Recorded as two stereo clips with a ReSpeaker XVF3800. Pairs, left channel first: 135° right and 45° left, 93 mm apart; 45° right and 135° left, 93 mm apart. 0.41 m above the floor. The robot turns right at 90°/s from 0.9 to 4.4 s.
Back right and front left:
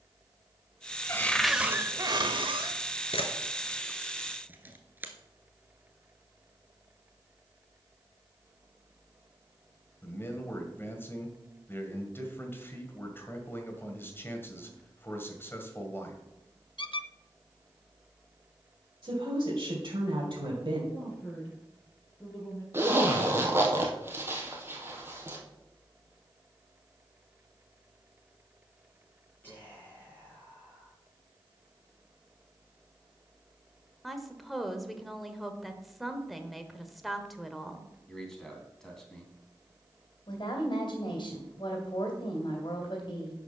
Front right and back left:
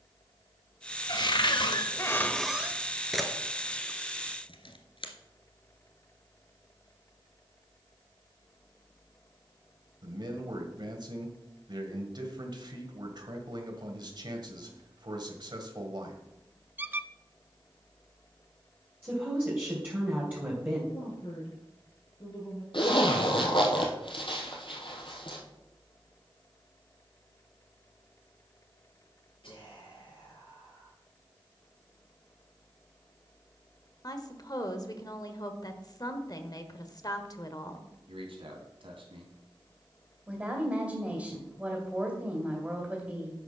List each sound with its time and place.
1.1 s a cupboard door: 80° right, 0.8 m; by 2.8 s 70° left, 0.8 m
3.1 s a camera shutter: 140° right, 1.2 m; by 5.1 s 25° right, 1.2 m
10.0 s a man speaking: 165° left, 1.6 m
16.8 s a squeak: 155° right, 0.6 m
19.0 s a woman speaking: 70° left, 2.5 m
20.9 s a woman speaking: 60° right, 5 m
22.7 s a zipper: 20° right, 2 m
29.4 s whispering: 65° right, 5 m
34.0 s a woman speaking: 45° right, 1.2 m
38.1 s a man speaking: 140° left, 3 m
40.3 s a woman speaking: 150° right, 2.5 m